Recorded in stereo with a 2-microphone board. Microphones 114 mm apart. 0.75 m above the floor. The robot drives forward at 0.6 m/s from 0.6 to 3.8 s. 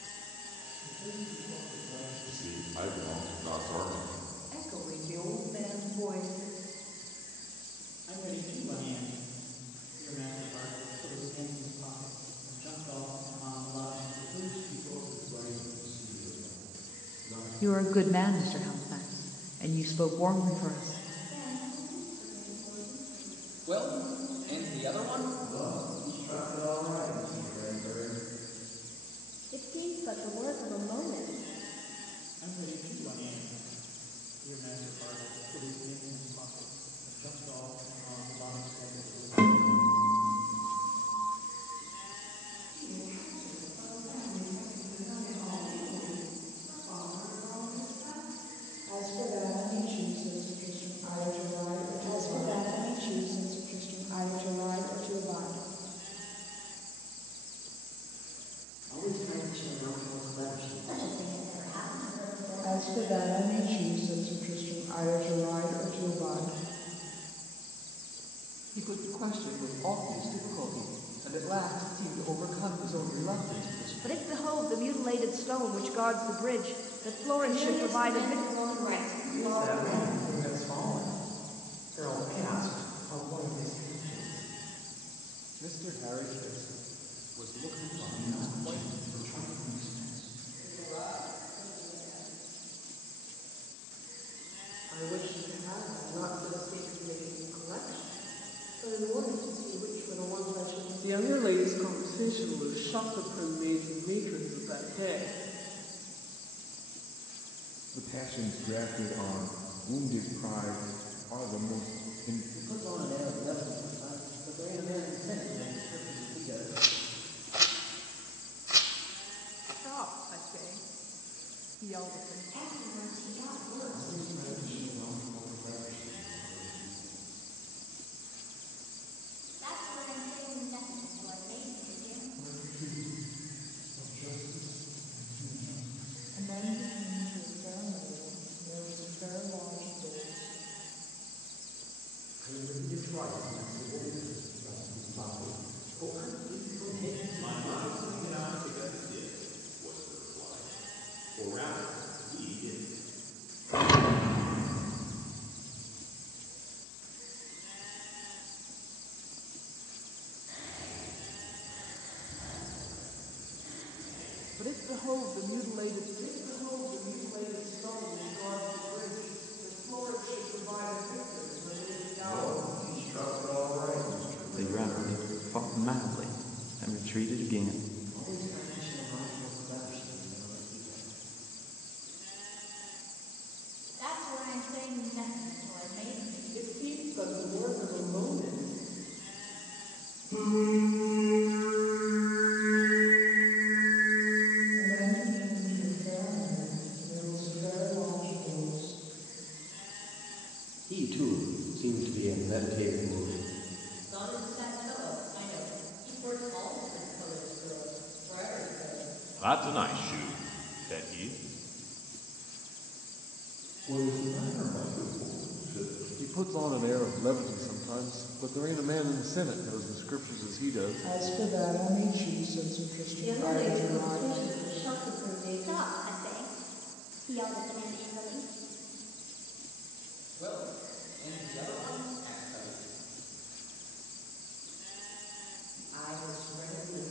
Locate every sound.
0.8 s a man speaking: 40° right (ahead or behind), 4 m; by 2.2 s 35° right (ahead or behind), 5 m
2.3 s a man speaking: 70° right (ahead or behind), 1.3 m; by 4.1 s 55° right (ahead or behind), 1.4 m
4.5 s a woman speaking: 5° right (ahead or behind), 2.0 m
8.1 s a man speaking: 20° left (ahead or behind), 1.8 m
14.2 s a man speaking: 40° right (ahead or behind), 3.5 m
17.6 s a woman speaking: 15° left (ahead or behind), 0.6 m
21.3 s a woman speaking: 50° left (ahead or behind), 3.5 m
23.7 s a man speaking: 55° right (ahead or behind), 1.2 m
25.4 s a man speaking: 65° left (ahead or behind), 3.5 m
29.5 s a woman speaking: 30° left (ahead or behind), 1.2 m
32.4 s a man speaking: 55° left (ahead or behind), 1.2 m
39.4 s a guitar: 20° right (ahead or behind), 1.4 m
42.7 s a woman speaking: 80° right, 5 m
48.9 s a woman speaking: 80° right, 2.5 m
52.0 s a woman speaking: 70° right (ahead or behind), 1.4 m
58.9 s a man speaking: 55° left (ahead or behind), 1.9 m
60.9 s a woman speaking: 35° right (ahead or behind), 4 m
62.6 s a woman speaking: 15° right (ahead or behind), 1.1 m
68.8 s a woman speaking: 45° right (ahead or behind), 1.0 m
74.0 s a woman speaking: 5° right (ahead or behind), 0.7 m
77.4 s a woman speaking: 60° right (ahead or behind), 1.3 m
79.2 s a woman speaking: 25° left (ahead or behind), 2.5 m
85.6 s a man speaking: 45° right (ahead or behind), 1.0 m
87.8 s a man speaking: 5° left (ahead or behind), 4 m
90.6 s a woman speaking: 60° left (ahead or behind), 2 m
94.9 s a woman speaking: 25° right (ahead or behind), 2 m
101.0 s a woman speaking: 35° right (ahead or behind), 0.9 m
107.9 s a man speaking: 45° left (ahead or behind), 0.7 m
112.5 s a man speaking: 30° right (ahead or behind), 1.3 m
116.8 s a rattle: 30° right (ahead or behind), 0.6 m
119.8 s a woman speaking: 20° left (ahead or behind), 0.7 m
122.5 s a woman speaking: 80° right, 3.5 m
123.9 s a man speaking: 75° right (ahead or behind), 4.5 m
129.6 s a woman speaking: 45° right (ahead or behind), 2 m
132.4 s a man speaking: 70° right (ahead or behind), 3.5 m
136.3 s a woman speaking: 25° right (ahead or behind), 1.1 m
142.4 s a man speaking: 20° right (ahead or behind), 1.9 m
147.4 s a man speaking: 65° right (ahead or behind), 1.3 m
153.7 s a thud: 35° left (ahead or behind), 0.8 m
160.5 s whispering: 25° right (ahead or behind), 5 m
164.6 s a woman speaking: 40° right (ahead or behind), 0.5 m
166.2 s a woman speaking: 35° right (ahead or behind), 2.0 m
172.2 s a man speaking: 5° right (ahead or behind), 3.5 m
174.6 s a man speaking: 10° left (ahead or behind), 0.7 m
178.1 s a man speaking: 75° right (ahead or behind), 3 m
184.0 s a woman speaking: 40° right (ahead or behind), 3 m
186.5 s a woman speaking: 50° right (ahead or behind), 2.5 m
190.3 s singing: 30° left (ahead or behind), 3.5 m
194.7 s a woman speaking: 25° left (ahead or behind), 4 m
200.9 s a man speaking: 55° right (ahead or behind), 1.2 m
204.1 s a woman speaking: 55° right (ahead or behind), 3 m
209.4 s a man speaking: 10° right (ahead or behind), 0.8 m
213.9 s a man speaking: 25° left (ahead or behind), 1.6 m
216.2 s a man speaking: 35° right (ahead or behind), 0.6 m
221.0 s a woman speaking: 35° right (ahead or behind), 1.1 m
223.2 s a woman speaking: 65° right (ahead or behind), 4 m
225.7 s a woman speaking: 60° right (ahead or behind), 1.0 m
230.4 s a man speaking: 35° left (ahead or behind), 3.5 m
235.8 s a woman speaking: 65° right (ahead or behind), 3.5 m